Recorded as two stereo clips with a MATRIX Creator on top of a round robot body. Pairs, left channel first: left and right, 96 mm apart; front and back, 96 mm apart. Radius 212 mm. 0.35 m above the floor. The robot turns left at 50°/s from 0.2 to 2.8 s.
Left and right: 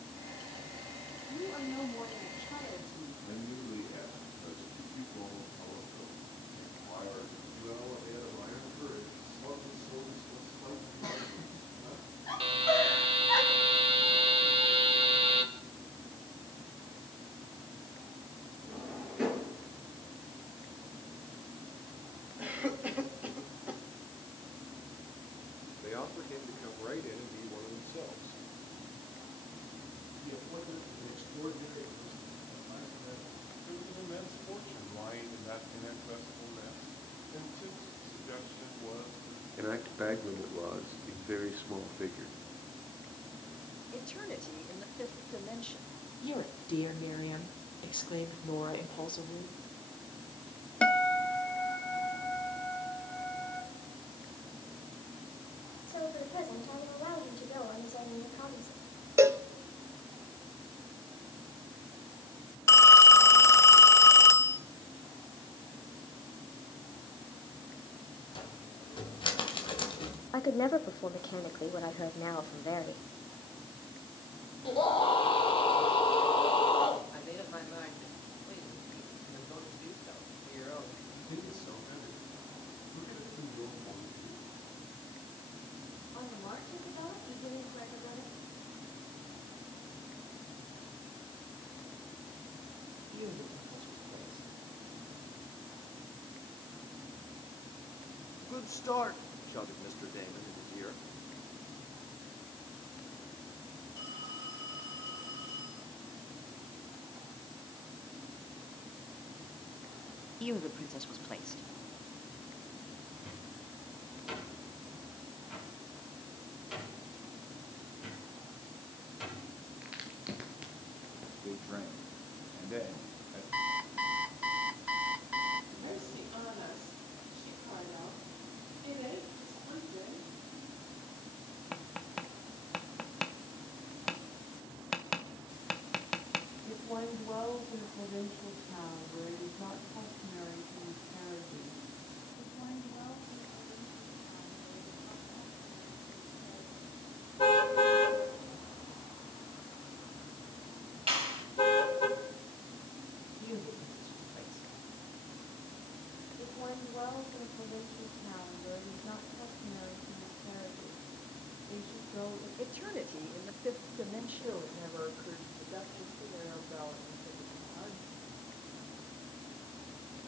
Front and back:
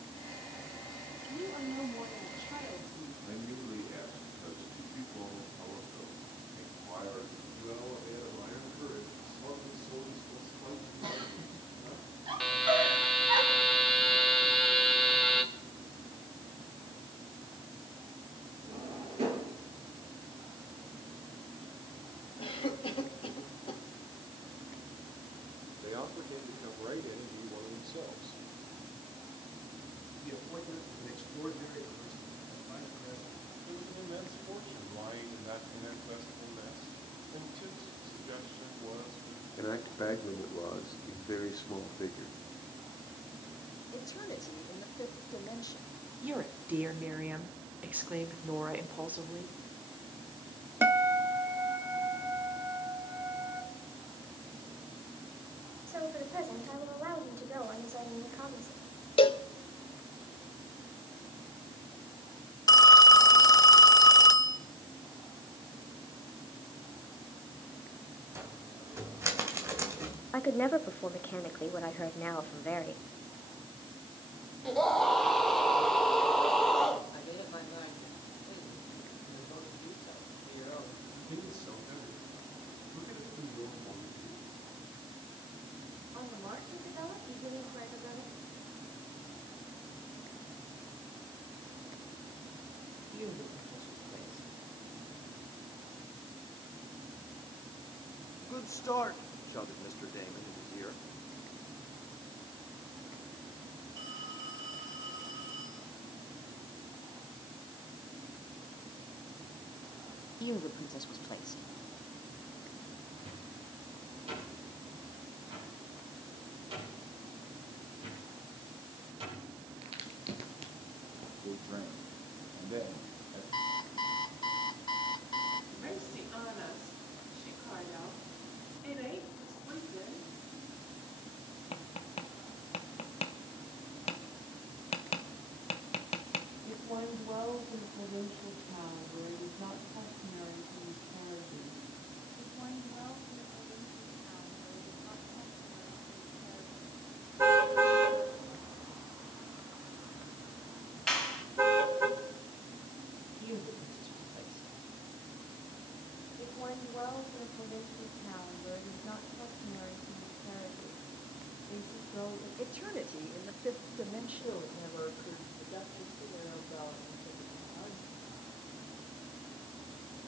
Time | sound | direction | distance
1.2 | a woman speaking | 165° right | 4 m
3.2 | a man speaking | 115° left | 4.5 m
7.5 | a man speaking | 150° right | 7.5 m
11.0 | a giggle | 140° left | 3 m
12.4 | a buzzer | 85° right | 1.6 m
18.7 | a drawer | 170° right | 5.5 m
22.4 | a cough | 15° right | 2.5 m
25.8 | a man speaking | 155° left | 1.9 m
30.2 | a man speaking | 85° right | 5 m
33.7 | a man speaking | 150° left | 3.5 m
39.6 | a man speaking | 25° right | 1.8 m
43.9 | a woman speaking | 15° left | 1.5 m
46.2 | a woman speaking | 110° left | 1.9 m
50.8 | a guitar | 150° left | 1.6 m
55.9 | a woman speaking | 115° left | 3 m
59.2 | a cowbell | 25° right | 0.7 m
62.7 | a phone ringing | 35° left | 0.7 m
68.3 | a cupboard door | 120° left | 2 m
70.3 | a woman speaking | 60° left | 1.1 m
74.7 | a scream | 85° left | 2.5 m
77.1 | a man speaking | 20° left | 3 m
81.1 | a man speaking | 135° left | 8 m
86.1 | a woman speaking | 135° left | 7 m
93.1 | a man speaking | 115° right | 2.5 m
98.4 | a man speaking | 45° left | 1.7 m
104.0 | a phone ringing | 130° left | 8 m
110.4 | a man speaking | 10° left | 1.1 m
113.2 | a cupboard door | 175° right | 8.5 m
119.8 | a crack | 170° right | 1.5 m
121.4 | a man speaking | 170° right | 1.3 m
123.5 | an alarm clock | 15° right | 0.7 m
125.7 | a woman speaking | 105° right | 7 m
131.7 | tapping | 5° left | 0.5 m
136.7 | a woman speaking | 160° left | 3.5 m
142.4 | a woman speaking | 90° left | 4 m
147.4 | a car horn | 115° left | 3.5 m
151.1 | a clap | 85° right | 4 m
153.4 | a man speaking | 145° left | 3.5 m
156.4 | a woman speaking | 60° left | 3 m
162.6 | a woman speaking | 130° right | 1.1 m
164.2 | a woman speaking | 30° right | 1.8 m